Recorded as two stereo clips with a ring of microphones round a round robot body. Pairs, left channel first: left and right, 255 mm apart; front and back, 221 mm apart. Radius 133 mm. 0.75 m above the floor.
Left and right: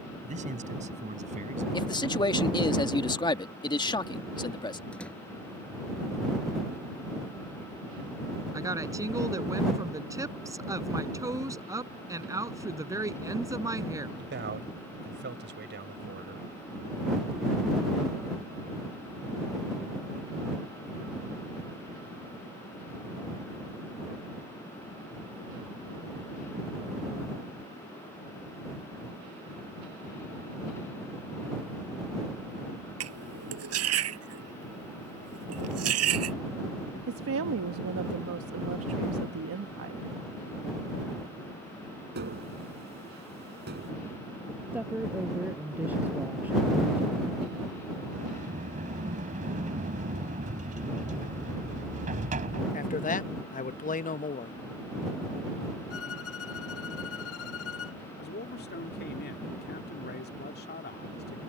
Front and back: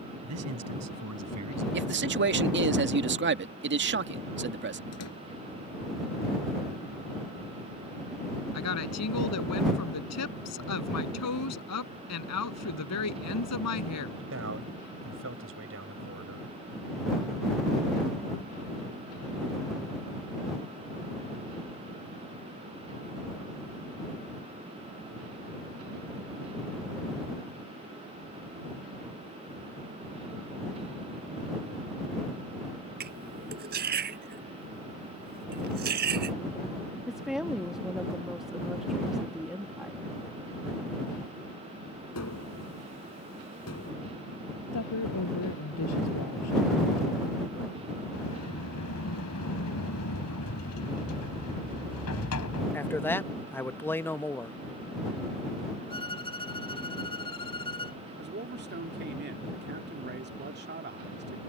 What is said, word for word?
This instance affords a fair example. If the situation is as you describe it, it is shocking, said the president. I got a tingle that went from the tips of my toes up and out through the very ends of my hair. He bowed and felt his way down the corridor. His family was one of the most illustrious of the empire. Supper over and dishes washed. After that, I would play no more. As Wolverstone came in, the captain raised bloodshot eyes to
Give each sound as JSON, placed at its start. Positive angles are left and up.
{"t": 0.2, "sound": "a man speaking", "azimuth_deg": -155}
{"t": 1.7, "sound": "a man speaking", "azimuth_deg": 160}
{"t": 4.9, "sound": "a door slam", "azimuth_deg": 5}
{"t": 8.5, "sound": "a woman speaking", "azimuth_deg": -10}
{"t": 14.2, "sound": "a man speaking", "azimuth_deg": -140}
{"t": 33.0, "sound": "cutlery clinking", "azimuth_deg": -125}
{"t": 37.1, "sound": "a woman speaking", "azimuth_deg": -95}
{"t": 42.1, "sound": "tapping", "azimuth_deg": -40}
{"t": 44.7, "sound": "a woman speaking", "azimuth_deg": -5}
{"t": 48.1, "sound": "a sliding door", "azimuth_deg": -30}
{"t": 52.7, "sound": "a man speaking", "azimuth_deg": 70}
{"t": 55.9, "sound": "a violin", "azimuth_deg": 65}
{"t": 58.2, "sound": "a man speaking", "azimuth_deg": 140}